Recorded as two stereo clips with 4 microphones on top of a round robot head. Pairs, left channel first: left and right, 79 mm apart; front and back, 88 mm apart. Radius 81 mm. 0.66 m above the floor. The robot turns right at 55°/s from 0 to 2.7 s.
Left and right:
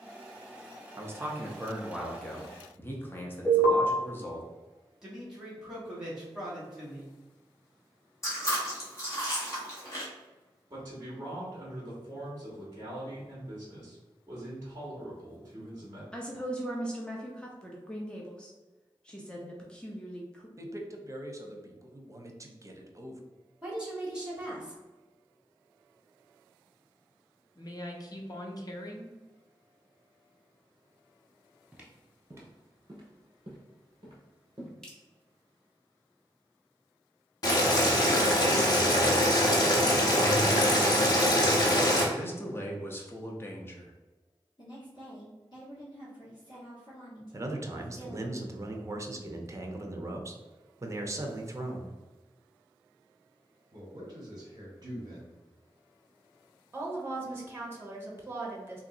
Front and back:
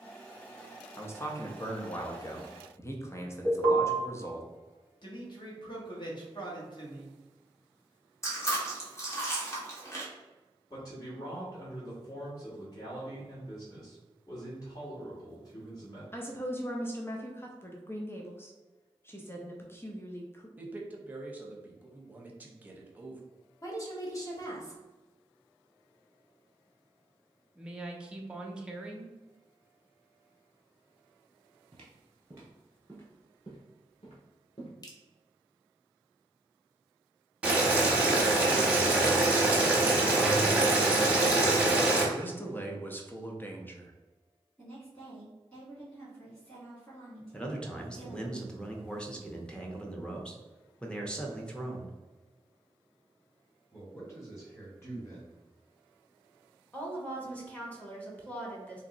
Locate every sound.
1.0 s a man speaking: 55° right, 0.7 m; by 4.5 s 40° left, 0.7 m
3.5 s an alarm: 60° right, 1.9 m
5.0 s a man speaking: 10° right, 1.2 m
8.2 s chewing: 45° left, 1.5 m
10.7 s a man speaking: 40° right, 1.2 m
16.1 s a woman speaking: 25° left, 0.6 m
20.6 s a man speaking: 120° right, 0.7 m
23.6 s a woman speaking: 20° right, 1.2 m
27.6 s a woman speaking: 100° left, 0.9 m
31.7 s footsteps: 165° right, 0.8 m; by 34.7 s 35° right, 1.4 m
34.8 s dripping: 10° left, 0.9 m
37.4 s boiling: 105° left, 0.6 m
42.1 s a man speaking: 50° left, 0.7 m
44.6 s a woman speaking: 70° left, 1.7 m
47.3 s a man speaking: 80° right, 0.6 m
53.7 s a man speaking: 60° right, 1.6 m
56.7 s a woman speaking: 65° right, 1.0 m